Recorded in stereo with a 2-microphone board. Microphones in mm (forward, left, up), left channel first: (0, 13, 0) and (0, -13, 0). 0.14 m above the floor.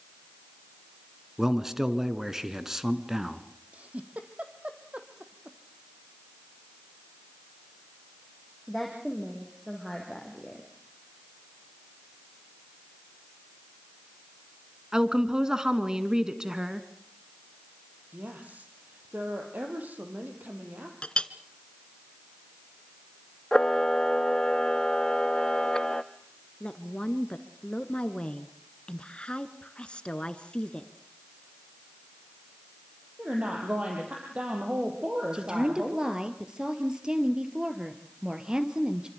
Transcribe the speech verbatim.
Wilma still lay where she had slumped down. That's the myth from Hard Bad Years. I will compose a homily and read it to her. Yes, there are ever so many coming out. Let one but float my way, and high presto I seize it. You're not going to cut down the whole forest. She turned to fly, but saw him standing before her, more handsome and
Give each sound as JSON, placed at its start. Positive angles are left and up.
{"t": 1.4, "sound": "a man speaking", "side_deg": -15, "distance_m": 1.9}
{"t": 3.7, "sound": "a giggle", "side_deg": -50, "distance_m": 2.5}
{"t": 8.7, "sound": "a woman speaking", "side_deg": -10, "distance_m": 5.5}
{"t": 14.9, "sound": "a woman speaking", "side_deg": -25, "distance_m": 1.5}
{"t": 18.1, "sound": "a woman speaking", "side_deg": -70, "distance_m": 5.5}
{"t": 21.0, "sound": "a clink", "side_deg": 40, "distance_m": 1.3}
{"t": 23.5, "sound": "a camera shutter", "side_deg": 20, "distance_m": 1.0}
{"t": 26.6, "sound": "a woman speaking", "side_deg": 40, "distance_m": 1.7}
{"t": 33.2, "sound": "a woman speaking", "side_deg": -45, "distance_m": 5.0}
{"t": 35.3, "sound": "a woman speaking", "side_deg": -30, "distance_m": 2.5}